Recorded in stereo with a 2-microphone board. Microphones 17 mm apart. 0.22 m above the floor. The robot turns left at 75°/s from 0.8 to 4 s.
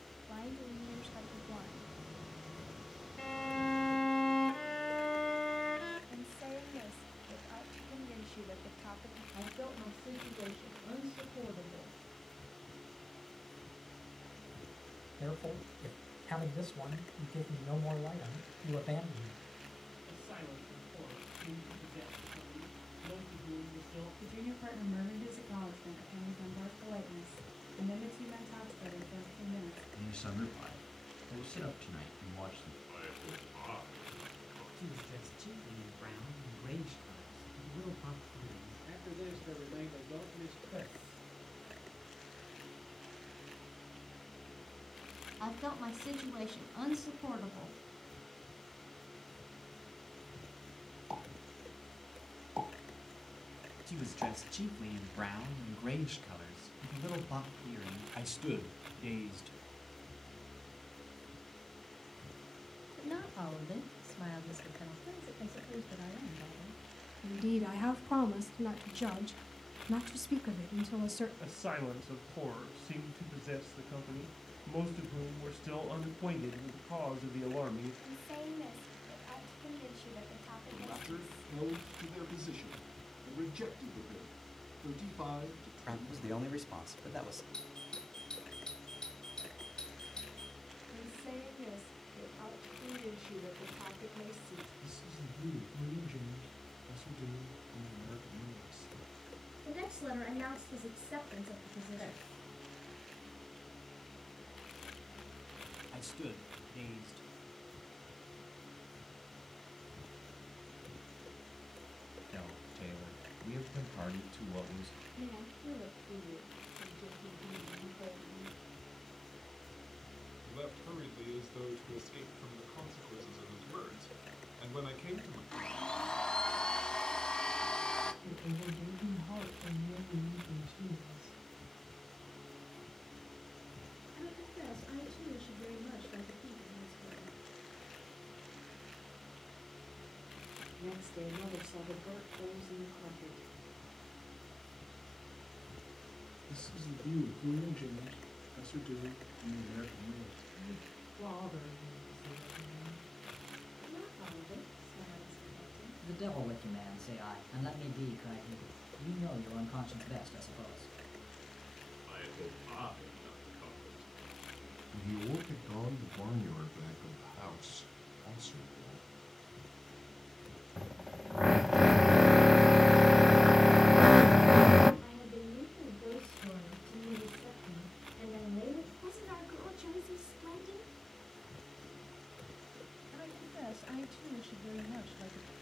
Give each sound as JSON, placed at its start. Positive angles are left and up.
{"t": 0.3, "sound": "a woman speaking", "side_deg": -25, "distance_m": 1.0}
{"t": 3.2, "sound": "a violin", "azimuth_deg": 95, "distance_m": 0.8}
{"t": 6.1, "sound": "a woman speaking", "side_deg": -20, "distance_m": 1.0}
{"t": 9.3, "sound": "a woman speaking", "side_deg": -60, "distance_m": 3.5}
{"t": 15.2, "sound": "a man speaking", "side_deg": 30, "distance_m": 1.3}
{"t": 20.1, "sound": "a man speaking", "side_deg": -75, "distance_m": 6.0}
{"t": 24.2, "sound": "a woman speaking", "side_deg": -75, "distance_m": 4.0}
{"t": 29.9, "sound": "a man speaking", "side_deg": 55, "distance_m": 2.5}
{"t": 32.9, "sound": "a man speaking", "side_deg": 0, "distance_m": 3.5}
{"t": 34.8, "sound": "a man speaking", "side_deg": -30, "distance_m": 2.5}
{"t": 38.8, "sound": "a man speaking", "side_deg": -70, "distance_m": 4.5}
{"t": 40.7, "sound": "a man speaking", "side_deg": -75, "distance_m": 6.0}
{"t": 45.4, "sound": "a woman speaking", "side_deg": -15, "distance_m": 1.7}
{"t": 51.1, "sound": "a pop", "side_deg": -85, "distance_m": 5.5}
{"t": 53.9, "sound": "a man speaking", "side_deg": 0, "distance_m": 1.6}
{"t": 58.1, "sound": "a man speaking", "side_deg": -20, "distance_m": 1.3}
{"t": 63.0, "sound": "a woman speaking", "side_deg": 30, "distance_m": 1.1}
{"t": 65.0, "sound": "a woman speaking", "side_deg": -20, "distance_m": 1.1}
{"t": 67.2, "sound": "a woman speaking", "side_deg": -15, "distance_m": 1.0}
{"t": 71.4, "sound": "a man speaking", "side_deg": -25, "distance_m": 1.0}
{"t": 78.0, "sound": "a woman speaking", "side_deg": -10, "distance_m": 2.0}
{"t": 80.7, "sound": "a man speaking", "side_deg": -50, "distance_m": 2.0}
{"t": 85.9, "sound": "a man speaking", "side_deg": -15, "distance_m": 1.1}
{"t": 87.5, "sound": "a doorbell", "side_deg": 40, "distance_m": 4.5}
{"t": 90.9, "sound": "a woman speaking", "side_deg": -40, "distance_m": 2.5}
{"t": 94.8, "sound": "a man speaking", "side_deg": -45, "distance_m": 2.5}
{"t": 99.7, "sound": "a woman speaking", "side_deg": -55, "distance_m": 4.5}
{"t": 102.0, "sound": "a man speaking", "side_deg": 45, "distance_m": 1.6}
{"t": 105.9, "sound": "a man speaking", "side_deg": -5, "distance_m": 1.0}
{"t": 112.3, "sound": "a man speaking", "side_deg": -5, "distance_m": 1.2}
{"t": 115.2, "sound": "a woman speaking", "side_deg": -75, "distance_m": 4.0}
{"t": 120.5, "sound": "a man speaking", "side_deg": -35, "distance_m": 2.0}
{"t": 125.5, "sound": "a blender", "side_deg": 45, "distance_m": 1.1}
{"t": 128.2, "sound": "a woman speaking", "side_deg": -65, "distance_m": 5.0}
{"t": 134.2, "sound": "a woman speaking", "side_deg": 25, "distance_m": 4.0}
{"t": 140.8, "sound": "a woman speaking", "side_deg": -55, "distance_m": 3.5}
{"t": 146.5, "sound": "a man speaking", "side_deg": 55, "distance_m": 2.0}
{"t": 150.5, "sound": "a woman speaking", "side_deg": 65, "distance_m": 2.0}
{"t": 153.8, "sound": "a woman speaking", "side_deg": -75, "distance_m": 5.5}
{"t": 156.0, "sound": "a man speaking", "side_deg": 25, "distance_m": 2.5}
{"t": 162.1, "sound": "a man speaking", "side_deg": -65, "distance_m": 3.5}
{"t": 164.9, "sound": "a man speaking", "side_deg": -5, "distance_m": 2.0}
{"t": 170.8, "sound": "a drill", "side_deg": -15, "distance_m": 0.6}
{"t": 175.0, "sound": "a woman speaking", "side_deg": 60, "distance_m": 3.5}
{"t": 179.0, "sound": "a woman speaking", "side_deg": -50, "distance_m": 3.0}
{"t": 183.1, "sound": "a woman speaking", "side_deg": -25, "distance_m": 1.1}